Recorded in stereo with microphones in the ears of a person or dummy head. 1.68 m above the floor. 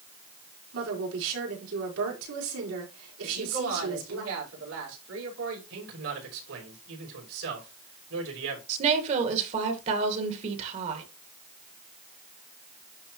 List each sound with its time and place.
0.7 s a woman speaking: 85° right, 5.5 m
3.2 s a woman speaking: 90° right, 5 m
5.7 s a man speaking: 80° right, 6 m
8.7 s a woman speaking: 40° right (ahead or behind), 2 m